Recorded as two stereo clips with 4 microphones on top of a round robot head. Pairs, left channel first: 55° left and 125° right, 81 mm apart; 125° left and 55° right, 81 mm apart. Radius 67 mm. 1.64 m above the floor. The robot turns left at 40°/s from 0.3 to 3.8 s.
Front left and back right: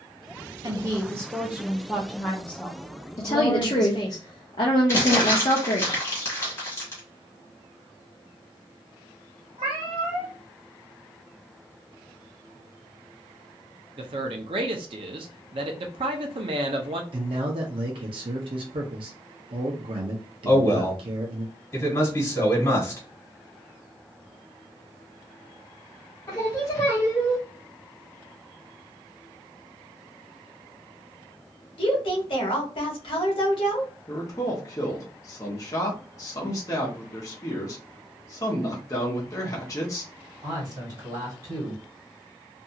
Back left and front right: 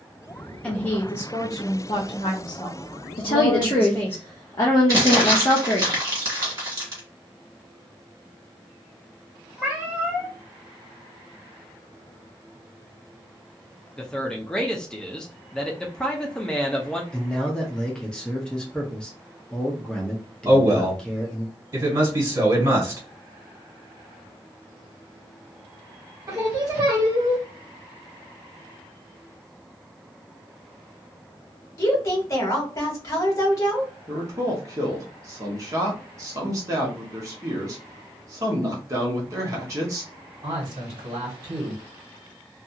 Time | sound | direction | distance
0.6 | a woman speaking | 160° right | 0.5 m
3.2 | a woman speaking | 105° left | 0.6 m
4.9 | crumpling | 5° right | 1.7 m
9.6 | a cat meowing | 125° right | 1.6 m
14.0 | a man speaking | 150° right | 0.6 m
17.1 | a man speaking | 150° right | 0.6 m
20.4 | a man speaking | 10° right | 1.5 m
26.3 | singing | straight ahead | 0.9 m
31.8 | a woman speaking | 75° left | 1.1 m
34.1 | a man speaking | straight ahead | 1.0 m
40.4 | a man speaking | 90° right | 1.5 m